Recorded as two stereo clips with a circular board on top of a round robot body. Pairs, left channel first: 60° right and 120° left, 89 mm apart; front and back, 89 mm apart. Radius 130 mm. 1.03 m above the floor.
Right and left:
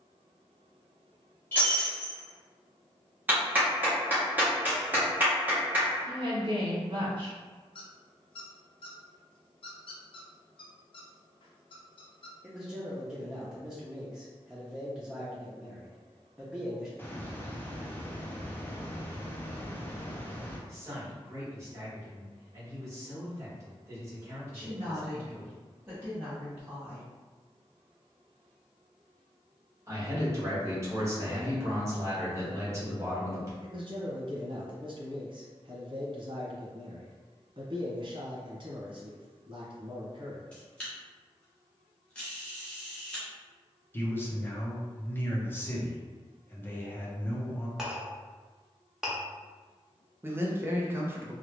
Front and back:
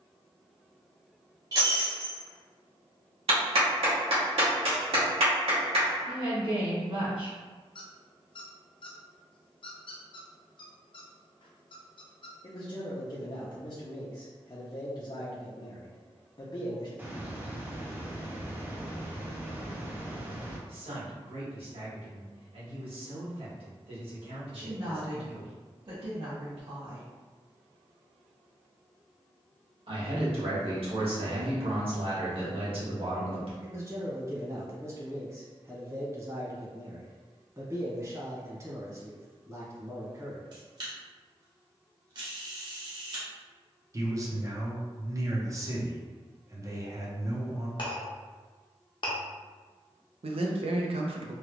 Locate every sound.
1.5 s breaking glass: 130° right, 0.6 m
3.3 s a clap: 170° right, 1.5 m
6.1 s a woman speaking: 150° left, 1.7 m
7.8 s a squeak: 35° right, 0.6 m
12.4 s a man speaking: 35° left, 0.7 m
17.0 s a hiss: 120° right, 0.9 m
20.7 s a man speaking: 175° left, 1.5 m
24.5 s a woman speaking: straight behind, 1.3 m
29.9 s a man speaking: 175° left, 1.6 m
33.6 s a man speaking: 130° left, 1.3 m
40.5 s a camera shutter: 140° right, 1.0 m
43.9 s a man speaking: 130° right, 0.9 m
47.8 s a clink: 35° left, 0.8 m
50.2 s a man speaking: 175° right, 0.6 m